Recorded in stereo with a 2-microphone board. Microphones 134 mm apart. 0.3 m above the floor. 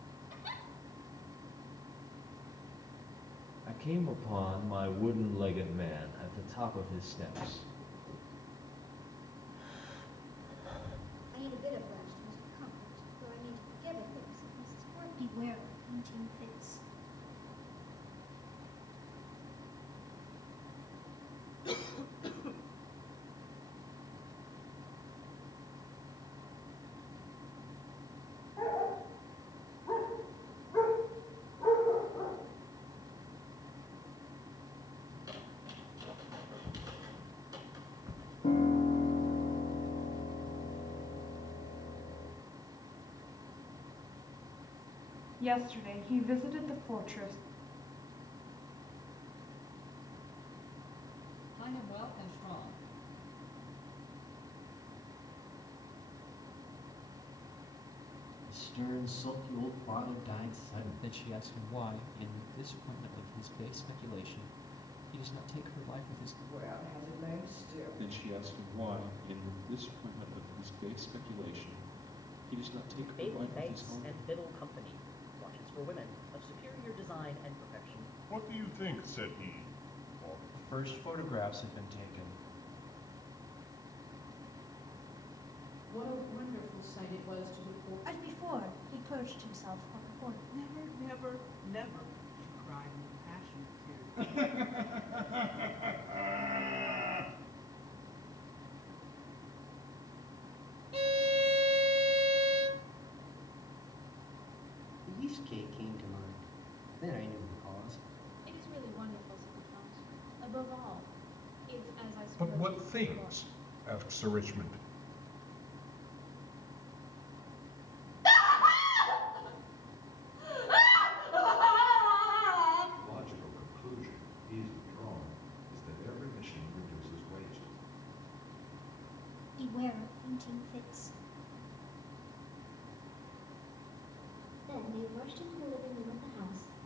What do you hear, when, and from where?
0.3 s a giggle: 80° right, 3 m
3.7 s a man speaking: 20° right (ahead or behind), 1.7 m
7.3 s breathing: 5° right (ahead or behind), 1.8 m
11.3 s a woman speaking: 35° right (ahead or behind), 4 m
15.2 s a woman speaking: 65° right (ahead or behind), 3 m
21.6 s a cough: 40° left (ahead or behind), 1.3 m
28.6 s a dog barking: 20° left (ahead or behind), 8 m
35.1 s a squeak: 30° right (ahead or behind), 3 m
38.4 s a piano: 80° left, 6 m
45.4 s a woman speaking: 10° right (ahead or behind), 2 m
51.5 s a man speaking: 65° left (ahead or behind), 2.5 m
58.5 s a man speaking: 55° left (ahead or behind), 3 m
61.0 s a man speaking: 45° left (ahead or behind), 1.6 m
66.4 s a man speaking: 10° right (ahead or behind), 7.5 m
68.0 s a man speaking: 55° right (ahead or behind), 4 m
73.2 s a woman speaking: 10° left (ahead or behind), 0.9 m
78.3 s a man speaking: 15° left (ahead or behind), 1.4 m
80.5 s a man speaking: 40° left (ahead or behind), 2 m
85.9 s a woman speaking: 20° left (ahead or behind), 8.5 m
88.0 s a woman speaking: 25° right (ahead or behind), 2 m
90.5 s a woman speaking: 5° right (ahead or behind), 1.9 m
94.2 s laughter: 60° right (ahead or behind), 3.5 m
100.9 s a violin: 45° right (ahead or behind), 0.5 m
105.1 s a man speaking: 5° right (ahead or behind), 3 m
108.5 s a woman speaking: 35° right (ahead or behind), 1.5 m
112.4 s a man speaking: 20° right (ahead or behind), 1.5 m
118.2 s a scream: 30° left (ahead or behind), 3 m
123.0 s a man speaking: centre (ahead or behind), 6.5 m
129.6 s a woman speaking: 50° left (ahead or behind), 2 m
134.7 s a woman speaking: 40° right (ahead or behind), 7 m